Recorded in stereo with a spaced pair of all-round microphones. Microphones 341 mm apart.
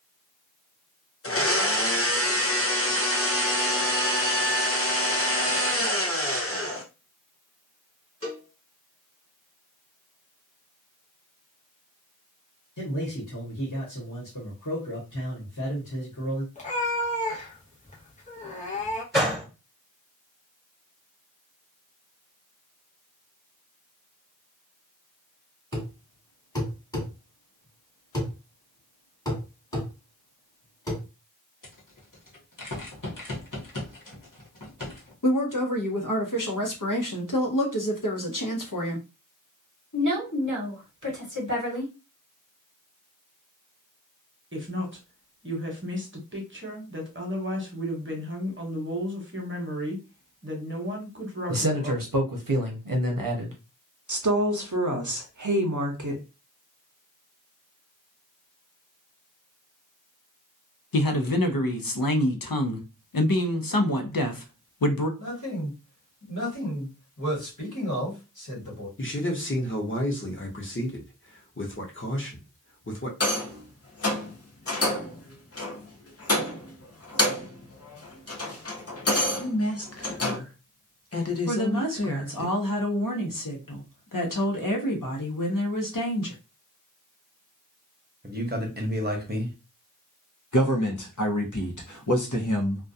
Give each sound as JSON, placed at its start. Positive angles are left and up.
{"t": 1.2, "sound": "a blender", "side_deg": 40, "distance_m": 0.6}
{"t": 8.2, "sound": "a cowbell", "side_deg": 35, "distance_m": 1.5}
{"t": 12.8, "sound": "a man speaking", "side_deg": 60, "distance_m": 1.0}
{"t": 16.6, "sound": "a cat meowing", "side_deg": 20, "distance_m": 0.7}
{"t": 19.1, "sound": "a gunshot", "side_deg": 0, "distance_m": 1.4}
{"t": 25.7, "sound": "a thud", "side_deg": 10, "distance_m": 1.6}
{"t": 31.6, "sound": "a rattle", "side_deg": 70, "distance_m": 1.0}
{"t": 35.2, "sound": "a woman speaking", "side_deg": 65, "distance_m": 0.7}
{"t": 39.9, "sound": "a woman speaking", "side_deg": 60, "distance_m": 1.5}
{"t": 44.5, "sound": "a woman speaking", "side_deg": -35, "distance_m": 0.8}
{"t": 51.5, "sound": "a man speaking", "side_deg": -70, "distance_m": 0.7}
{"t": 54.1, "sound": "a woman speaking", "side_deg": -60, "distance_m": 0.6}
{"t": 60.9, "sound": "a man speaking", "side_deg": 80, "distance_m": 0.5}
{"t": 65.2, "sound": "a man speaking", "side_deg": 60, "distance_m": 1.3}
{"t": 69.0, "sound": "a man speaking", "side_deg": 35, "distance_m": 0.7}
{"t": 73.2, "sound": "a rattle", "side_deg": 45, "distance_m": 0.6}
{"t": 79.4, "sound": "a woman speaking", "side_deg": 45, "distance_m": 0.7}
{"t": 81.5, "sound": "a woman speaking", "side_deg": 70, "distance_m": 0.8}
{"t": 88.2, "sound": "a man speaking", "side_deg": -30, "distance_m": 0.8}
{"t": 90.5, "sound": "a man speaking", "side_deg": 60, "distance_m": 0.8}